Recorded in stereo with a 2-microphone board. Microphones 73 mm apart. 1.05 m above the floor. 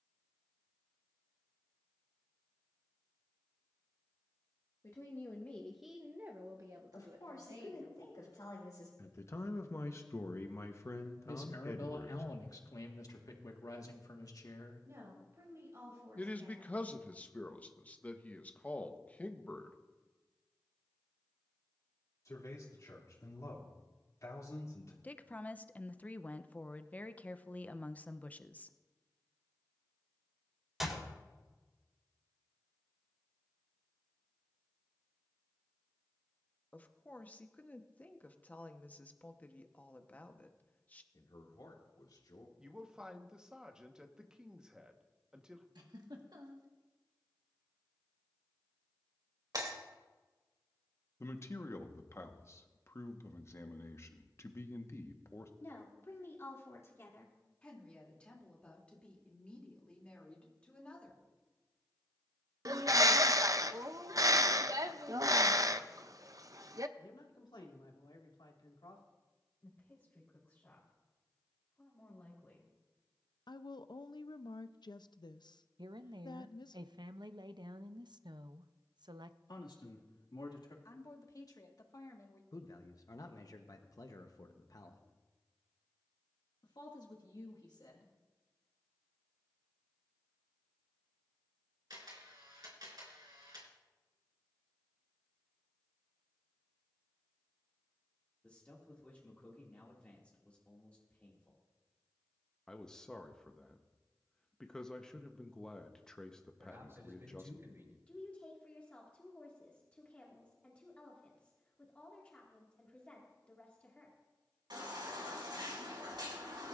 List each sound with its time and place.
4.8 s a woman speaking: 45° left (ahead or behind), 1.6 m; by 7.9 s 75° right (ahead or behind), 2.5 m
6.9 s a woman speaking: 50° left (ahead or behind), 3 m
9.0 s a man speaking: 40° left (ahead or behind), 0.9 m
11.2 s a man speaking: 55° left (ahead or behind), 1.6 m
14.8 s a woman speaking: 40° right (ahead or behind), 6.5 m
16.2 s a man speaking: 20° left (ahead or behind), 1.0 m
22.2 s a man speaking: 50° left (ahead or behind), 2.5 m
25.0 s a woman speaking: 20° left (ahead or behind), 0.6 m
30.8 s a clap: 5° right (ahead or behind), 4.5 m
36.7 s a woman speaking: 20° left (ahead or behind), 1.0 m
41.1 s a man speaking: 60° left (ahead or behind), 2 m
42.6 s a man speaking: 10° right (ahead or behind), 1.2 m
45.8 s a giggle: 70° right (ahead or behind), 1.5 m
49.5 s breaking glass: 60° right (ahead or behind), 3 m
51.2 s a man speaking: 40° left (ahead or behind), 1.1 m
55.6 s a woman speaking: 40° left (ahead or behind), 3 m
57.6 s a woman speaking: 15° left (ahead or behind), 3 m
62.6 s a bird: 50° right (ahead or behind), 0.6 m
67.0 s a man speaking: 90° left, 2.0 m
69.6 s a woman speaking: 30° left (ahead or behind), 3.5 m
73.5 s a woman speaking: 80° left, 0.6 m
75.8 s a woman speaking: 85° right, 0.6 m
79.5 s a man speaking: 75° left (ahead or behind), 2 m
80.8 s a woman speaking: 55° left (ahead or behind), 1.7 m
82.5 s a man speaking: 55° left (ahead or behind), 0.9 m
86.6 s a woman speaking: 70° left (ahead or behind), 1.7 m
91.9 s a camera shutter: 65° right (ahead or behind), 3.5 m
98.4 s a man speaking: 20° left (ahead or behind), 2.5 m
102.7 s a man speaking: 10° left (ahead or behind), 0.8 m
106.6 s a man speaking: 35° right (ahead or behind), 5.5 m
108.1 s a woman speaking: 20° left (ahead or behind), 2.0 m
114.7 s a baby crying: 80° right, 6 m